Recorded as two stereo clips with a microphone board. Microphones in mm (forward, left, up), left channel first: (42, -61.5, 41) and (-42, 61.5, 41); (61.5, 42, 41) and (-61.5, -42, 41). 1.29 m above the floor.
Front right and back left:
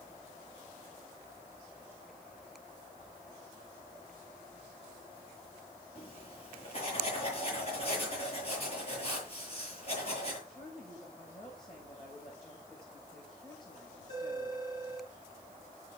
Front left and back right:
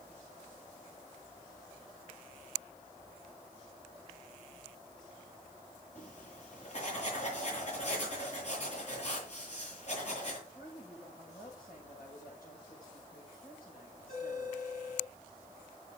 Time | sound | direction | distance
6.0 | writing | 10° right | 8 m
10.5 | a woman speaking | 5° left | 7.5 m
14.1 | a phone ringing | 5° left | 8 m